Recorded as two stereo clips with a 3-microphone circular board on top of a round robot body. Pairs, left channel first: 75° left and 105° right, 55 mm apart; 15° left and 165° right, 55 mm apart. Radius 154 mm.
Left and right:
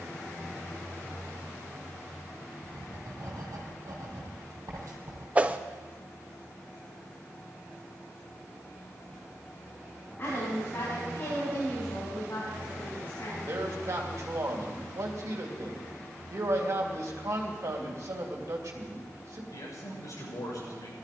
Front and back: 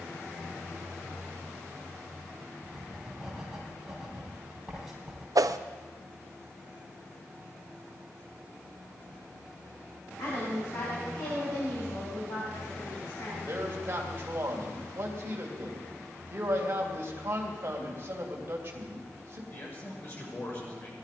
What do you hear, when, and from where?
2.6 s writing: 80° right, 3.5 m
5.3 s a whoosh: 170° right, 0.5 m
10.2 s a woman speaking: 25° left, 5 m
13.4 s a man speaking: 115° right, 3 m
19.5 s a man speaking: 60° left, 7 m